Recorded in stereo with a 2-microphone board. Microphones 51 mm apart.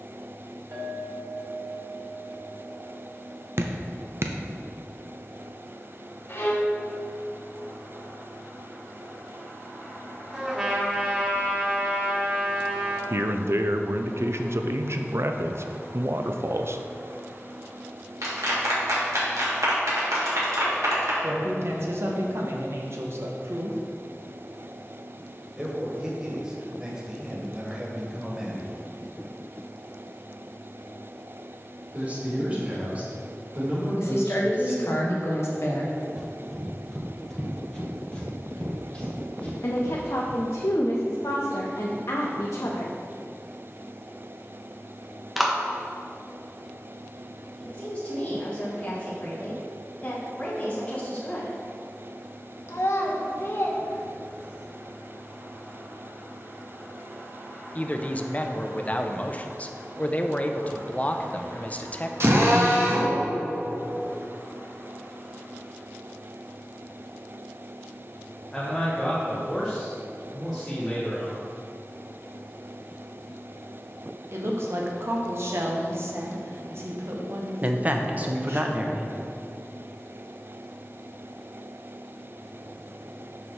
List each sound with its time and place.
0.7 s a clink: 55° right (ahead or behind), 3 m
3.6 s dripping: 55° right (ahead or behind), 0.6 m
6.3 s a violin: 50° left (ahead or behind), 1.8 m
10.3 s a trumpet: 15° right (ahead or behind), 1.5 m
13.1 s a man speaking: 60° right (ahead or behind), 0.6 m
18.2 s a clap: 85° right, 2.5 m
21.2 s a man speaking: 55° right (ahead or behind), 1.3 m
25.6 s a man speaking: 15° right (ahead or behind), 1.5 m
31.9 s a man speaking: 25° right (ahead or behind), 2.5 m
34.0 s a woman speaking: 60° left (ahead or behind), 1.2 m
36.2 s running footsteps: 5° right (ahead or behind), 1.6 m; by 40.4 s 30° left (ahead or behind), 3 m
39.6 s a woman speaking: 80° left, 0.9 m
45.4 s a clap: centre (ahead or behind), 0.9 m
47.6 s a woman speaking: 25° left (ahead or behind), 1.9 m
52.7 s a child speaking: 55° left (ahead or behind), 1.3 m
57.8 s a man speaking: 30° left (ahead or behind), 0.6 m
62.2 s a drill: 55° right (ahead or behind), 1.6 m
68.5 s a man speaking: 10° left (ahead or behind), 1.5 m
74.3 s a woman speaking: 55° right (ahead or behind), 1.4 m
77.6 s a man speaking: 30° right (ahead or behind), 0.8 m